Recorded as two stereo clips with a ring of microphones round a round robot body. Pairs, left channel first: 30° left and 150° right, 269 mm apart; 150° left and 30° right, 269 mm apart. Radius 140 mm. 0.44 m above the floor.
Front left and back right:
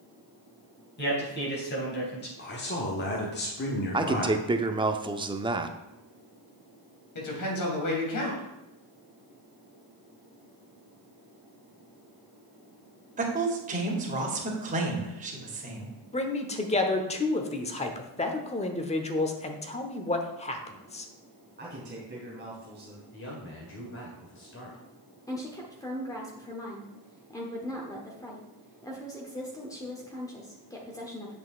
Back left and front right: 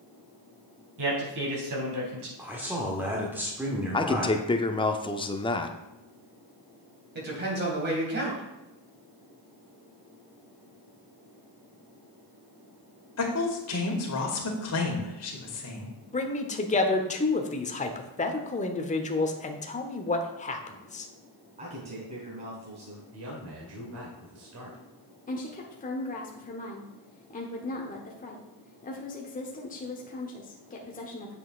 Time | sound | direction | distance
1.0 | a man speaking | 20° right | 4 m
2.4 | a man speaking | 50° left | 1.4 m
3.9 | a man speaking | straight behind | 0.7 m
7.2 | a woman speaking | 20° left | 3 m
13.2 | a woman speaking | 150° left | 2 m
16.1 | a man speaking | 90° left | 1.0 m
21.6 | a man speaking | 90° right | 3 m
23.1 | a man speaking | 5° right | 2 m
25.3 | a woman speaking | 105° left | 1.2 m